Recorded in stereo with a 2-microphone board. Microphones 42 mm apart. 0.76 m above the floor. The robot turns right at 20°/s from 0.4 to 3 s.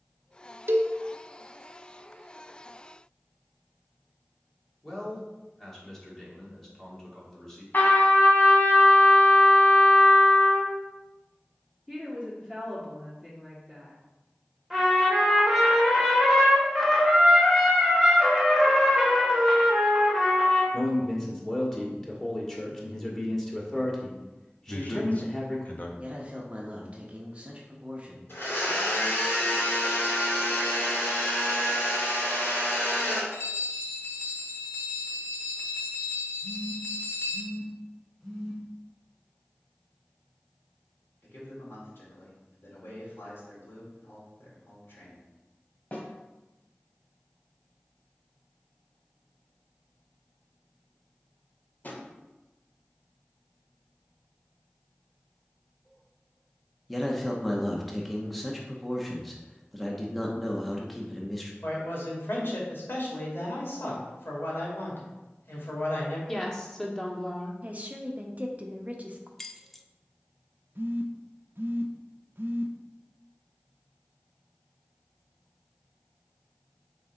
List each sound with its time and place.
0.7 s a cowbell: 70° right (ahead or behind), 0.7 m; by 1.0 s 65° right (ahead or behind), 0.7 m
4.8 s a man speaking: 5° left (ahead or behind), 2.5 m
7.7 s a trumpet: 45° left (ahead or behind), 1.3 m
11.9 s a woman speaking: 10° left (ahead or behind), 1.4 m
14.7 s a trumpet: 5° right (ahead or behind), 1.9 m
20.7 s a man speaking: 15° left (ahead or behind), 1.8 m
24.7 s a man speaking: 40° left (ahead or behind), 1.1 m
26.0 s a man speaking: 30° right (ahead or behind), 1.1 m
28.3 s a blender: 70° left (ahead or behind), 3 m
33.3 s a bell: 85° left, 1.2 m
36.4 s a phone buzzing: centre (ahead or behind), 2.5 m
41.2 s a man speaking: 70° left (ahead or behind), 2.5 m
45.9 s a snare drum: 30° left (ahead or behind), 1.9 m
51.8 s a drawer: 45° left (ahead or behind), 1.6 m
56.9 s a man speaking: centre (ahead or behind), 1.0 m
61.6 s a man speaking: 60° left (ahead or behind), 2.5 m
66.3 s a woman speaking: 15° left (ahead or behind), 1.4 m
67.6 s a woman speaking: 35° right (ahead or behind), 0.9 m
69.4 s keys jangling: 5° left (ahead or behind), 0.5 m
70.8 s a phone buzzing: 60° right (ahead or behind), 0.6 m